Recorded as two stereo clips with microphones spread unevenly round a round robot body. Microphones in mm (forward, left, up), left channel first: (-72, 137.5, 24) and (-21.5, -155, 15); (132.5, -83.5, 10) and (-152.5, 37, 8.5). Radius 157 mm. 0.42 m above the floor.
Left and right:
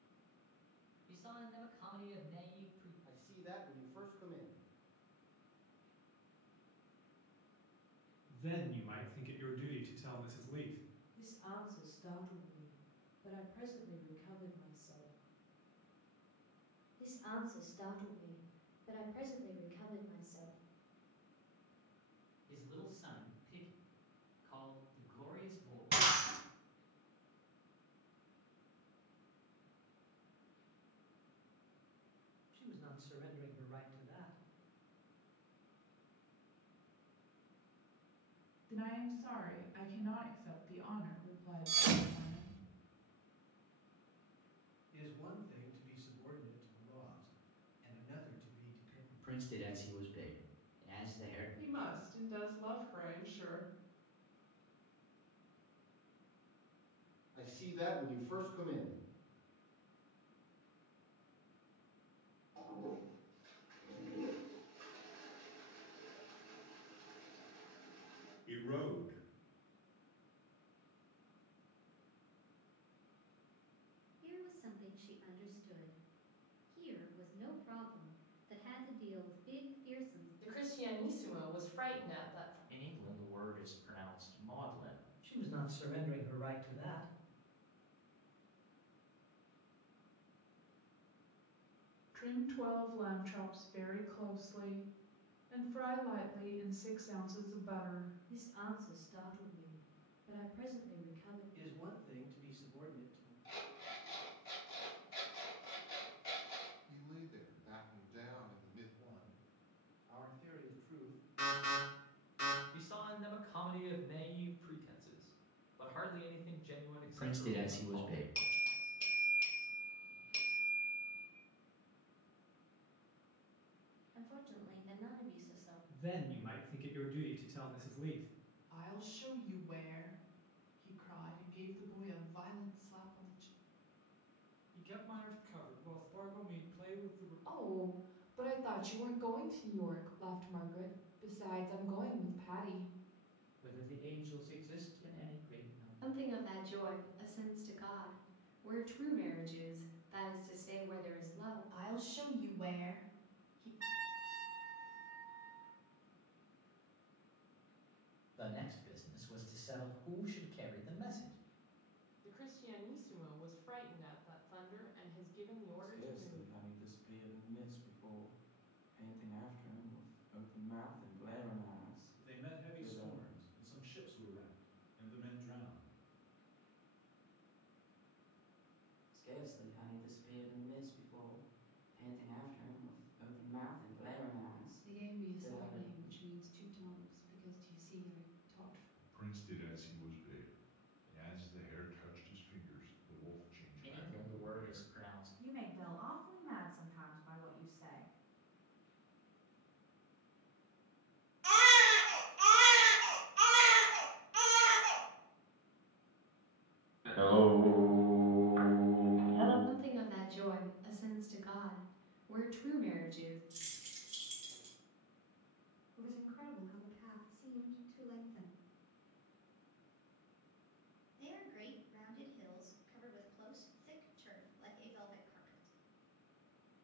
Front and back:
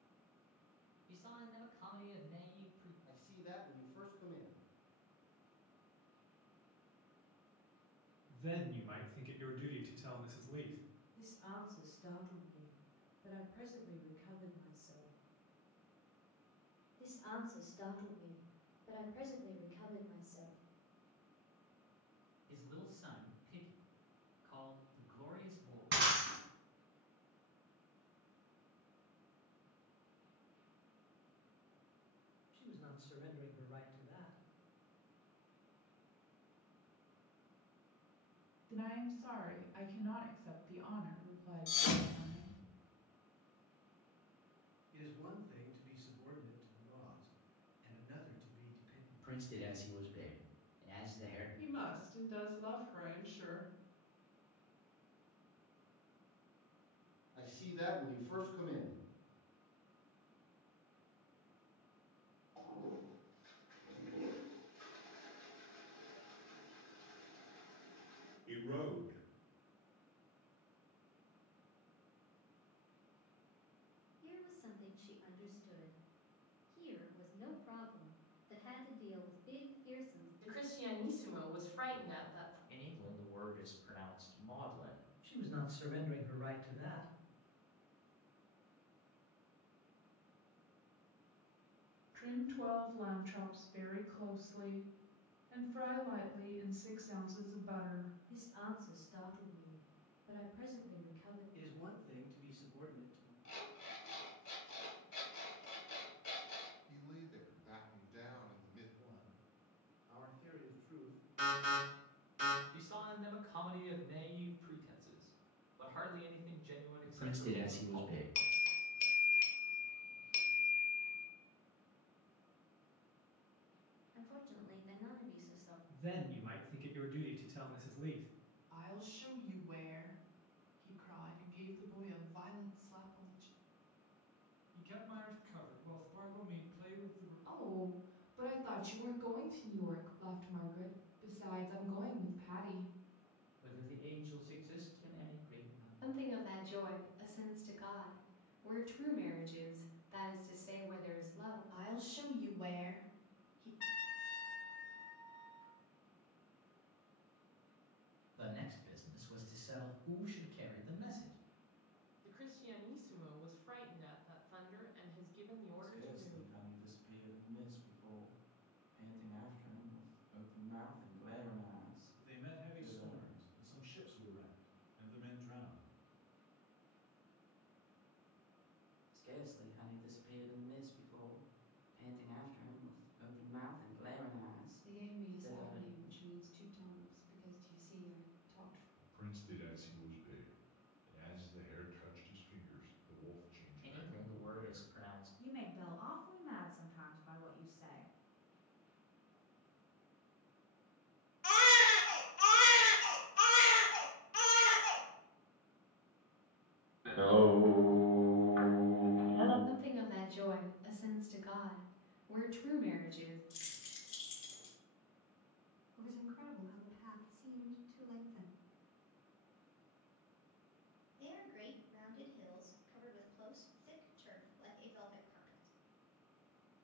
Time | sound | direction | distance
1.1 | a man speaking | 150° right | 1.9 m
3.0 | a man speaking | 10° right | 0.8 m
8.3 | a man speaking | 125° left | 1.0 m
11.2 | a woman speaking | 50° left | 1.4 m
17.0 | a woman speaking | 50° left | 0.9 m
22.5 | a man speaking | 175° left | 1.8 m
25.9 | breaking glass | 150° right | 1.6 m
32.5 | a man speaking | 80° right | 1.0 m
38.7 | a woman speaking | 145° left | 1.9 m
41.7 | a thud | 75° right | 0.5 m
44.9 | a man speaking | 150° left | 1.9 m
49.1 | a man speaking | 45° left | 0.9 m
51.6 | a woman speaking | 30° left | 1.2 m
57.4 | a man speaking | 90° left | 1.2 m
62.5 | a toilet flushing | 110° right | 1.1 m
68.5 | a man speaking | 105° left | 1.0 m
74.2 | a woman speaking | 95° right | 1.0 m
80.4 | a woman speaking | 150° left | 1.7 m
82.7 | a man speaking | 20° left | 1.0 m
85.2 | a man speaking | 155° left | 1.7 m
92.1 | a woman speaking | 170° right | 1.7 m
98.3 | a woman speaking | 135° right | 1.7 m
101.5 | a man speaking | 5° right | 1.2 m
103.5 | an alarm clock | 45° left | 1.0 m
106.9 | a man speaking | 115° right | 0.9 m
109.0 | a man speaking | 145° right | 1.5 m
111.4 | an alarm | 115° left | 1.8 m
112.7 | a man speaking | 125° left | 1.0 m
117.0 | a man speaking | 165° right | 0.8 m
118.3 | a bell | 25° left | 0.6 m
124.1 | a woman speaking | 145° right | 1.3 m
125.9 | a man speaking | 175° right | 1.0 m
128.7 | a woman speaking | 145° left | 1.7 m
134.7 | a man speaking | 140° right | 1.7 m
137.4 | a woman speaking | 170° right | 1.6 m
143.6 | a man speaking | 105° right | 1.6 m
146.0 | a woman speaking | 140° right | 1.6 m
151.7 | a woman speaking | 140° right | 1.5 m
153.8 | a trumpet | straight ahead | 0.6 m
158.4 | a man speaking | straight behind | 1.3 m
162.2 | a woman speaking | 175° left | 0.9 m
165.8 | a man speaking | 115° left | 1.2 m
172.2 | a man speaking | 170° right | 1.7 m
179.1 | a man speaking | 145° left | 1.5 m
184.8 | a woman speaking | 105° right | 1.4 m
189.0 | a man speaking | 105° left | 1.3 m
193.8 | a man speaking | 130° left | 1.5 m
195.4 | a woman speaking | straight ahead | 1.2 m
201.4 | a baby crying | 45° right | 0.6 m
207.1 | singing | 150° right | 0.9 m
209.7 | a woman speaking | 140° right | 1.6 m
213.5 | keys jangling | 25° right | 0.6 m
216.0 | a woman speaking | 135° left | 1.9 m
221.2 | a woman speaking | 80° left | 1.4 m